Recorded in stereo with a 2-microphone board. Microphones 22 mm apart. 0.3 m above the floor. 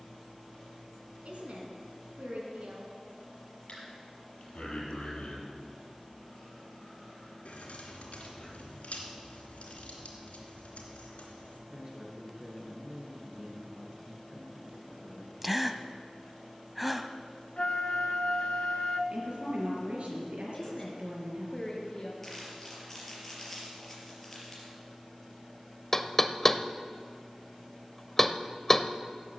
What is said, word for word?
isn't it? Very real. Very brilliant. In performing operations, the access Isn't it? door may have very real.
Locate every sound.
1.2 s a woman speaking: 60° right (ahead or behind), 3.5 m
3.7 s breathing: 60° left (ahead or behind), 6.5 m
7.5 s keys jangling: 75° left (ahead or behind), 3 m
11.7 s a man speaking: 30° right (ahead or behind), 3.5 m
15.4 s a gasp: centre (ahead or behind), 0.7 m
17.6 s a flute: 50° left (ahead or behind), 0.9 m
19.1 s a woman speaking: 55° right (ahead or behind), 5 m
20.5 s a woman speaking: 25° left (ahead or behind), 3.5 m
22.2 s crumpling: 15° left (ahead or behind), 4.5 m
25.9 s knocking: 15° left (ahead or behind), 0.6 m